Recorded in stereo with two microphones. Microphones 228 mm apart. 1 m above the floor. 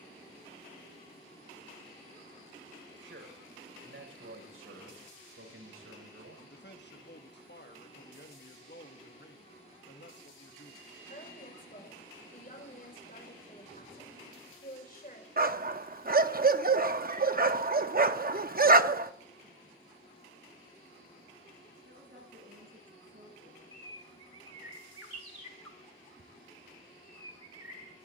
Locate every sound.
3.0 s a man speaking: 60° right (ahead or behind), 3.5 m; by 6.5 s 75° right (ahead or behind), 4.5 m
6.4 s a man speaking: 50° left (ahead or behind), 1.4 m
11.1 s a woman speaking: 40° left (ahead or behind), 4 m
15.4 s a dog barking: 40° right (ahead or behind), 0.7 m
21.8 s a woman speaking: 50° right (ahead or behind), 9.5 m
23.7 s a bird: 85° right, 2.5 m